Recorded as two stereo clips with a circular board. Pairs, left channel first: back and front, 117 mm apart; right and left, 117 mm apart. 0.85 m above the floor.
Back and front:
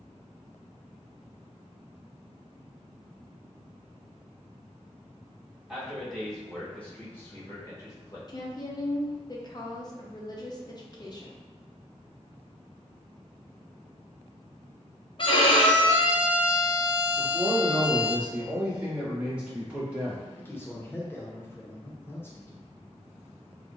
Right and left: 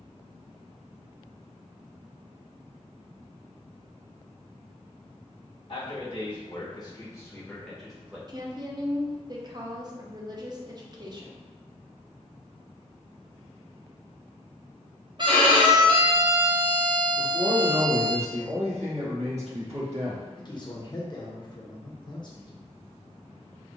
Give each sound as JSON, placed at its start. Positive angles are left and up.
{"t": 5.7, "sound": "a man speaking", "azimuth_deg": -85, "distance_m": 1.4}
{"t": 8.3, "sound": "a woman speaking", "azimuth_deg": 135, "distance_m": 0.6}
{"t": 15.2, "sound": "a violin", "azimuth_deg": 140, "distance_m": 0.5}
{"t": 17.2, "sound": "a man speaking", "azimuth_deg": 80, "distance_m": 1.5}
{"t": 20.4, "sound": "a man speaking", "azimuth_deg": -115, "distance_m": 0.7}